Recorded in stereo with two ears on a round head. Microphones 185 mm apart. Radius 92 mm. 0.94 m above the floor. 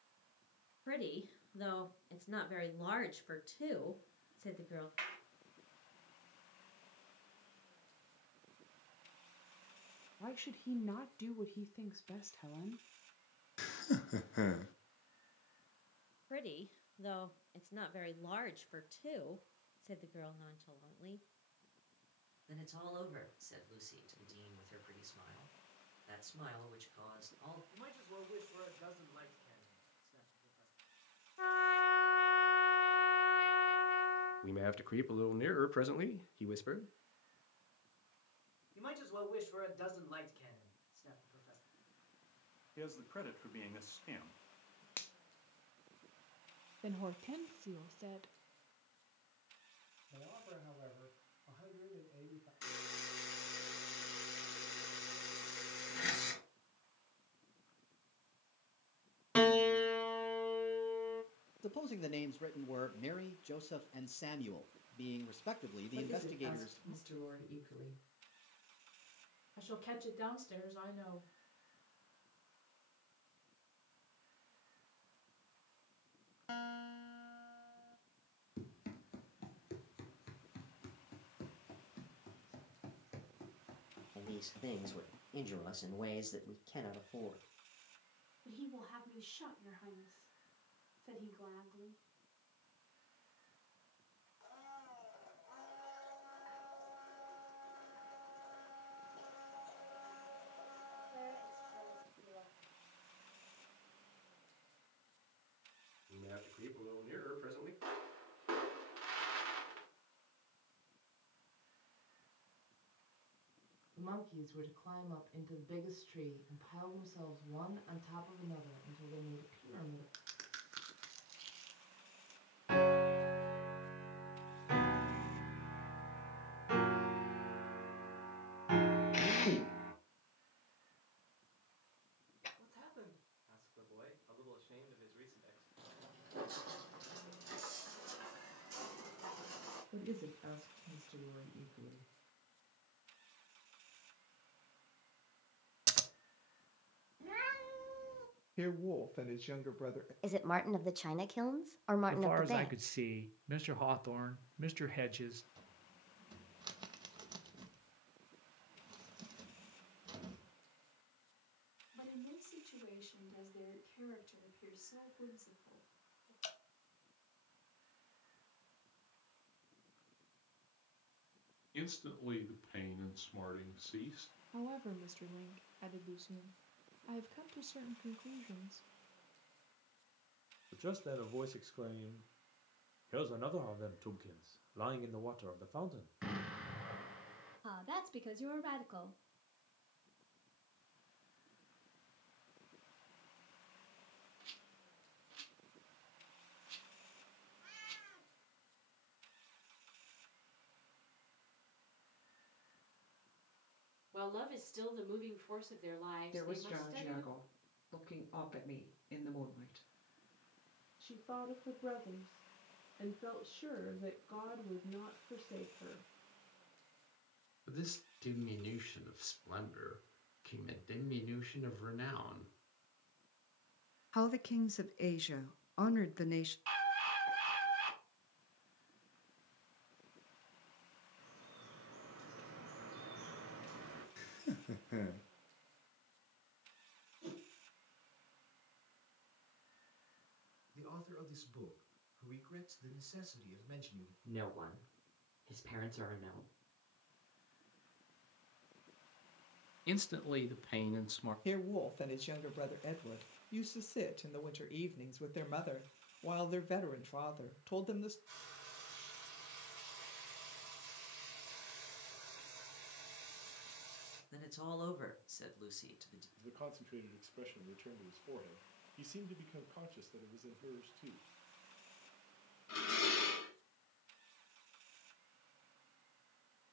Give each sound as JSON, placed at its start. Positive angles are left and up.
{"t": 0.9, "sound": "a woman speaking", "side_deg": 50, "distance_m": 1.0}
{"t": 5.0, "sound": "a clap", "side_deg": -45, "distance_m": 3.5}
{"t": 10.2, "sound": "a woman speaking", "side_deg": 10, "distance_m": 0.8}
{"t": 13.6, "sound": "laughter", "side_deg": 55, "distance_m": 0.5}
{"t": 16.3, "sound": "a woman speaking", "side_deg": 30, "distance_m": 0.5}
{"t": 22.5, "sound": "a man speaking", "side_deg": -45, "distance_m": 2.5}
{"t": 27.7, "sound": "a man speaking", "side_deg": -65, "distance_m": 3.0}
{"t": 31.4, "sound": "a trumpet", "side_deg": 55, "distance_m": 0.6}
{"t": 34.4, "sound": "a man speaking", "side_deg": 60, "distance_m": 0.6}
{"t": 38.8, "sound": "a man speaking", "side_deg": 80, "distance_m": 2.5}
{"t": 42.8, "sound": "a man speaking", "side_deg": 10, "distance_m": 1.3}
{"t": 45.0, "sound": "a finger snap", "side_deg": 10, "distance_m": 0.6}
{"t": 46.8, "sound": "a woman speaking", "side_deg": -30, "distance_m": 0.5}
{"t": 50.1, "sound": "a man speaking", "side_deg": -35, "distance_m": 4.0}
{"t": 52.6, "sound": "a buzzer", "side_deg": 50, "distance_m": 2.5}
{"t": 59.4, "sound": "a piano", "side_deg": 5, "distance_m": 0.5}
{"t": 61.6, "sound": "a man speaking", "side_deg": 30, "distance_m": 0.7}
{"t": 65.9, "sound": "a woman speaking", "side_deg": 75, "distance_m": 2.5}
{"t": 69.6, "sound": "a woman speaking", "side_deg": 60, "distance_m": 2.0}
{"t": 76.5, "sound": "a guitar", "side_deg": 80, "distance_m": 0.8}
{"t": 78.6, "sound": "running footsteps", "side_deg": 40, "distance_m": 1.5}
{"t": 84.2, "sound": "a man speaking", "side_deg": 20, "distance_m": 1.2}
{"t": 88.5, "sound": "a woman speaking", "side_deg": -25, "distance_m": 2.0}
{"t": 94.4, "sound": "a blender", "side_deg": 75, "distance_m": 2.0}
{"t": 101.0, "sound": "a woman speaking", "side_deg": -40, "distance_m": 3.0}
{"t": 106.1, "sound": "a man speaking", "side_deg": -45, "distance_m": 3.5}
{"t": 107.8, "sound": "a pop", "side_deg": -65, "distance_m": 2.0}
{"t": 114.0, "sound": "a woman speaking", "side_deg": -30, "distance_m": 3.5}
{"t": 120.1, "sound": "a crack", "side_deg": -60, "distance_m": 1.0}
{"t": 122.7, "sound": "a piano", "side_deg": -75, "distance_m": 4.0}
{"t": 129.1, "sound": "a drill", "side_deg": 30, "distance_m": 1.0}
{"t": 132.6, "sound": "a man speaking", "side_deg": -65, "distance_m": 3.0}
{"t": 135.8, "sound": "footsteps", "side_deg": -25, "distance_m": 1.3}
{"t": 139.9, "sound": "a woman speaking", "side_deg": -45, "distance_m": 1.0}
{"t": 145.9, "sound": "scissors", "side_deg": -70, "distance_m": 0.6}
{"t": 147.2, "sound": "a cat meowing", "side_deg": -45, "distance_m": 1.2}
{"t": 148.6, "sound": "a woman speaking", "side_deg": 5, "distance_m": 0.7}
{"t": 150.2, "sound": "a woman speaking", "side_deg": 0, "distance_m": 0.5}
{"t": 152.1, "sound": "a man speaking", "side_deg": -45, "distance_m": 0.6}
{"t": 155.6, "sound": "a cupboard door", "side_deg": -20, "distance_m": 0.5}
{"t": 161.9, "sound": "a woman speaking", "side_deg": 80, "distance_m": 2.5}
{"t": 166.4, "sound": "dripping", "side_deg": 30, "distance_m": 0.6}
{"t": 171.7, "sound": "a man speaking", "side_deg": 55, "distance_m": 1.8}
{"t": 174.5, "sound": "a woman speaking", "side_deg": -30, "distance_m": 0.7}
{"t": 180.7, "sound": "a man speaking", "side_deg": -20, "distance_m": 0.7}
{"t": 186.2, "sound": "an explosion", "side_deg": -5, "distance_m": 1.9}
{"t": 187.6, "sound": "a woman speaking", "side_deg": -20, "distance_m": 1.0}
{"t": 194.4, "sound": "a rattle", "side_deg": -65, "distance_m": 1.4}
{"t": 197.6, "sound": "a cat meowing", "side_deg": -75, "distance_m": 3.0}
{"t": 204.1, "sound": "a woman speaking", "side_deg": -40, "distance_m": 3.5}
{"t": 206.3, "sound": "a woman speaking", "side_deg": 40, "distance_m": 1.8}
{"t": 211.0, "sound": "a woman speaking", "side_deg": 25, "distance_m": 1.9}
{"t": 217.7, "sound": "a man speaking", "side_deg": 60, "distance_m": 1.7}
{"t": 224.1, "sound": "a woman speaking", "side_deg": 55, "distance_m": 0.5}
{"t": 226.7, "sound": "a scream", "side_deg": -75, "distance_m": 2.5}
{"t": 231.2, "sound": "dripping", "side_deg": -65, "distance_m": 1.7}
{"t": 234.2, "sound": "laughter", "side_deg": 50, "distance_m": 0.5}
{"t": 237.2, "sound": "a whoosh", "side_deg": -30, "distance_m": 4.0}
{"t": 240.7, "sound": "a man speaking", "side_deg": -85, "distance_m": 2.5}
{"t": 244.2, "sound": "a man speaking", "side_deg": -30, "distance_m": 3.5}
{"t": 249.9, "sound": "a man speaking", "side_deg": 50, "distance_m": 0.6}
{"t": 251.4, "sound": "a woman speaking", "side_deg": 25, "distance_m": 0.7}
{"t": 258.3, "sound": "frying", "side_deg": -50, "distance_m": 3.5}
{"t": 264.3, "sound": "a man speaking", "side_deg": 55, "distance_m": 1.2}
{"t": 266.4, "sound": "a man speaking", "side_deg": -35, "distance_m": 1.2}
{"t": 272.7, "sound": "dishes clattering", "side_deg": 85, "distance_m": 1.7}